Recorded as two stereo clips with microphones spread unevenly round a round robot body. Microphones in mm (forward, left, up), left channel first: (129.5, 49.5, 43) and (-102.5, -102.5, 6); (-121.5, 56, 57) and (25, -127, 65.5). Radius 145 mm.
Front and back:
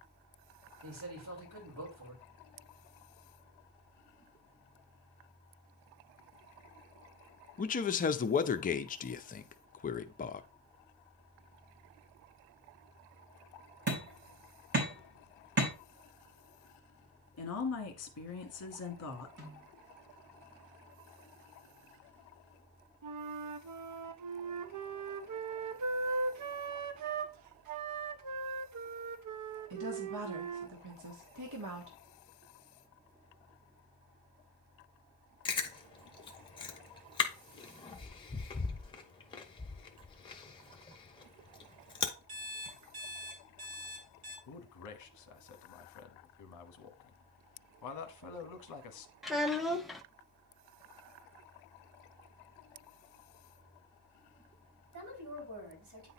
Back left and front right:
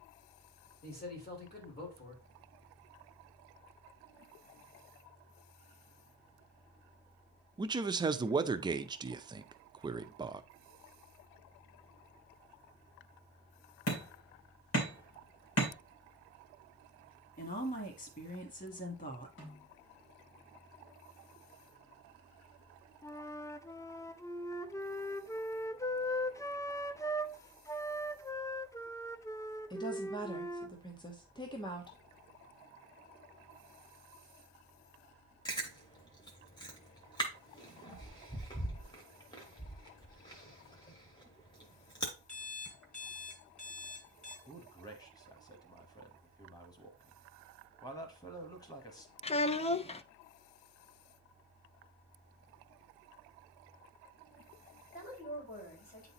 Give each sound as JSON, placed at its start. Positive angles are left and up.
{"t": 0.8, "sound": "a man speaking", "azimuth_deg": 175, "distance_m": 3.5}
{"t": 7.6, "sound": "a man speaking", "azimuth_deg": 0, "distance_m": 0.5}
{"t": 13.9, "sound": "hammering", "azimuth_deg": 155, "distance_m": 3.0}
{"t": 17.4, "sound": "a woman speaking", "azimuth_deg": 75, "distance_m": 1.6}
{"t": 19.4, "sound": "a snare drum", "azimuth_deg": 165, "distance_m": 3.5}
{"t": 23.0, "sound": "a flute", "azimuth_deg": -155, "distance_m": 0.5}
{"t": 29.7, "sound": "a woman speaking", "azimuth_deg": -160, "distance_m": 1.3}
{"t": 35.5, "sound": "chewing", "azimuth_deg": 65, "distance_m": 0.6}
{"t": 42.3, "sound": "an alarm clock", "azimuth_deg": -145, "distance_m": 3.0}
{"t": 44.5, "sound": "a man speaking", "azimuth_deg": 55, "distance_m": 1.0}
{"t": 49.2, "sound": "a child speaking", "azimuth_deg": 145, "distance_m": 0.5}
{"t": 54.9, "sound": "a woman speaking", "azimuth_deg": 180, "distance_m": 5.0}